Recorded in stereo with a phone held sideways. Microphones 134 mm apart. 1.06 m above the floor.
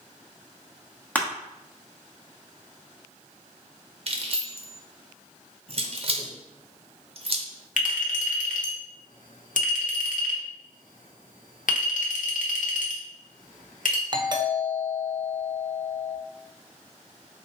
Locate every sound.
1.1 s crushing: 10° left (ahead or behind), 0.9 m
4.1 s keys jangling: 45° right (ahead or behind), 0.6 m
7.8 s a clink: 80° left, 0.8 m
14.1 s a doorbell: 35° right (ahead or behind), 0.6 m